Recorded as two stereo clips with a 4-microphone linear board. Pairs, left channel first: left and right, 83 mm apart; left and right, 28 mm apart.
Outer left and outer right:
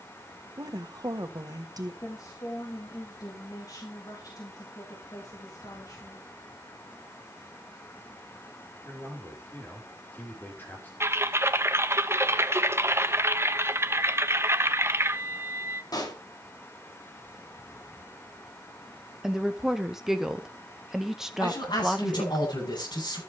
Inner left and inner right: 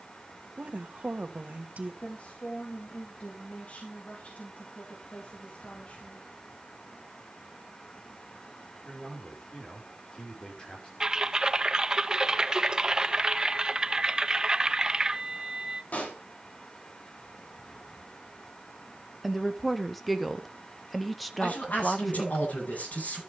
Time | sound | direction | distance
0.6 | a woman speaking | 55° right (ahead or behind) | 1.8 m
2.0 | a woman speaking | 50° left (ahead or behind) | 3.5 m
8.8 | a man speaking | 25° left (ahead or behind) | 5.5 m
11.0 | typing on a keyboard | 30° right (ahead or behind) | 0.6 m
15.9 | a pop | 55° left (ahead or behind) | 3 m
19.2 | a woman speaking | 5° right (ahead or behind) | 1.0 m
21.4 | a man speaking | 65° left (ahead or behind) | 10 m